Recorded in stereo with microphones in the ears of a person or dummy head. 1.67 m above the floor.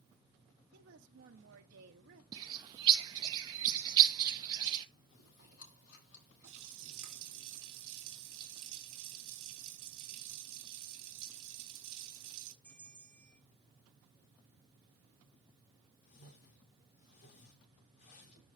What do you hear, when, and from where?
0.7 s a woman speaking: 65° right (ahead or behind), 1.4 m
2.3 s a bird: 25° right (ahead or behind), 0.8 m
5.1 s chewing: 65° left (ahead or behind), 3.5 m
6.4 s a running tap: 60° right (ahead or behind), 2.5 m
12.6 s a bell: 15° left (ahead or behind), 1.5 m
16.0 s a whoosh: 60° left (ahead or behind), 2.5 m